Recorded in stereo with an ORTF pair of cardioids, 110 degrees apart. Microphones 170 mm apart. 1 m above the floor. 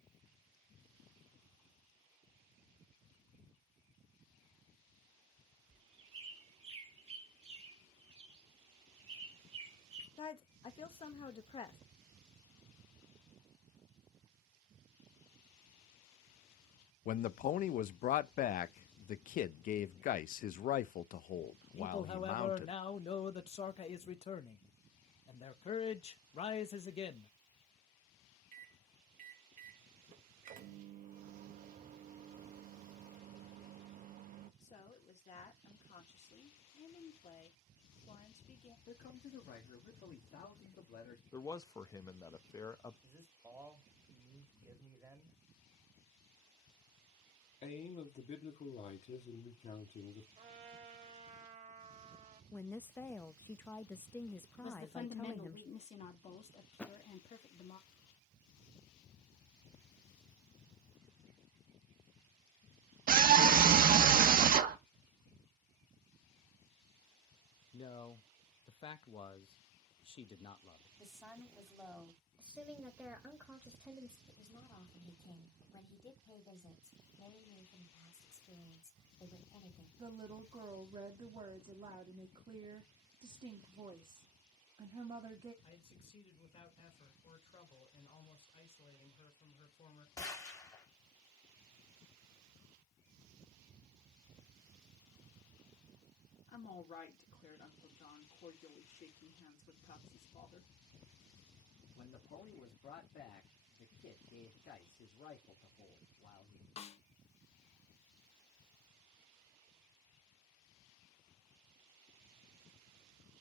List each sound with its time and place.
5.7 s a bird: 35° right, 1.5 m
10.2 s a woman speaking: 35° left, 1.0 m
17.1 s a man speaking: 55° left, 0.5 m
21.7 s a man speaking: 40° left, 0.8 m
28.5 s a microwave: 55° right, 0.9 m
34.6 s a woman speaking: 45° left, 2.5 m
38.9 s a man speaking: 65° left, 2 m
41.3 s a man speaking: 20° left, 0.7 m
43.0 s a man speaking: 15° right, 1.8 m
47.6 s a man speaking: 45° left, 1.6 m
50.4 s a trumpet: 45° right, 1.3 m
52.5 s a woman speaking: 10° left, 0.7 m
54.6 s a woman speaking: 40° left, 1.5 m
56.8 s a thud: 10° left, 0.9 m
63.1 s a scream: 55° right, 1.5 m
67.7 s a man speaking: 35° left, 0.8 m
71.0 s a woman speaking: straight ahead, 1.9 m
72.4 s a woman speaking: 5° right, 1.8 m
74.3 s a woman speaking: 30° left, 3 m
80.0 s a woman speaking: 30° right, 1.6 m
85.6 s a man speaking: 35° left, 3.5 m
90.2 s a gunshot: 20° left, 2 m
96.5 s a woman speaking: 50° left, 2.5 m
102.0 s a man speaking: 60° left, 1.7 m
106.8 s a snare drum: 40° left, 0.6 m